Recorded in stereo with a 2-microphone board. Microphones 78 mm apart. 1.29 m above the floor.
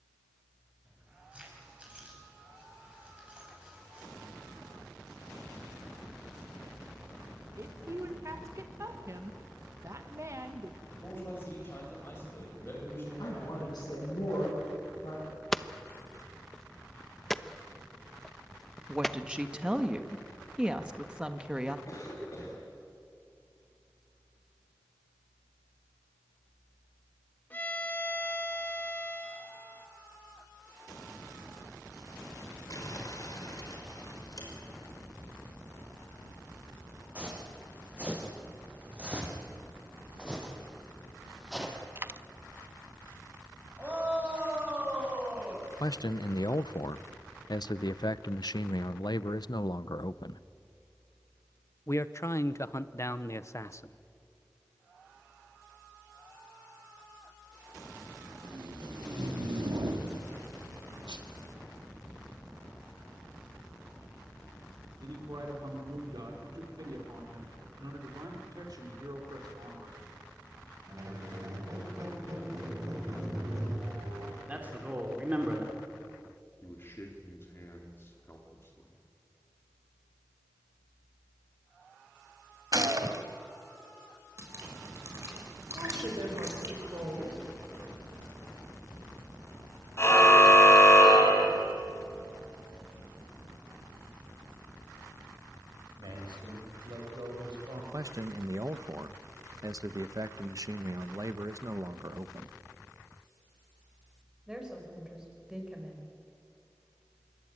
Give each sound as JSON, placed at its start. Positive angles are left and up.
{"t": 0.8, "sound": "keys jangling", "side_deg": -15, "distance_m": 6.0}
{"t": 7.6, "sound": "a woman speaking", "side_deg": -40, "distance_m": 1.7}
{"t": 10.9, "sound": "a man speaking", "side_deg": 30, "distance_m": 8.5}
{"t": 13.2, "sound": "a woman speaking", "side_deg": 70, "distance_m": 9.5}
{"t": 15.5, "sound": "hammering", "side_deg": 5, "distance_m": 0.9}
{"t": 18.9, "sound": "a woman speaking", "side_deg": -15, "distance_m": 1.7}
{"t": 21.9, "sound": "a cough", "side_deg": 45, "distance_m": 6.0}
{"t": 27.5, "sound": "a violin", "side_deg": 25, "distance_m": 1.8}
{"t": 32.7, "sound": "crumpling", "side_deg": 50, "distance_m": 6.0}
{"t": 37.1, "sound": "footsteps", "side_deg": -20, "distance_m": 5.5}
{"t": 42.0, "sound": "a dropped coin", "side_deg": -30, "distance_m": 0.7}
{"t": 43.8, "sound": "a shout", "side_deg": -20, "distance_m": 8.0}
{"t": 45.8, "sound": "a man speaking", "side_deg": 65, "distance_m": 0.7}
{"t": 51.9, "sound": "a man speaking", "side_deg": 40, "distance_m": 0.9}
{"t": 58.4, "sound": "tape being pulled", "side_deg": -85, "distance_m": 2.0}
{"t": 65.0, "sound": "a man speaking", "side_deg": -55, "distance_m": 3.5}
{"t": 70.9, "sound": "a squeak", "side_deg": -45, "distance_m": 6.0}
{"t": 74.5, "sound": "a man speaking", "side_deg": -20, "distance_m": 3.0}
{"t": 76.6, "sound": "a man speaking", "side_deg": 35, "distance_m": 3.0}
{"t": 82.7, "sound": "a gunshot", "side_deg": -55, "distance_m": 2.0}
{"t": 84.4, "sound": "dripping", "side_deg": -40, "distance_m": 4.0}
{"t": 85.7, "sound": "a woman speaking", "side_deg": -70, "distance_m": 5.5}
{"t": 90.0, "sound": "a car horn", "side_deg": 35, "distance_m": 5.5}
{"t": 96.0, "sound": "a man speaking", "side_deg": -75, "distance_m": 5.5}
{"t": 97.9, "sound": "a man speaking", "side_deg": -50, "distance_m": 1.0}
{"t": 104.5, "sound": "a woman speaking", "side_deg": -10, "distance_m": 6.5}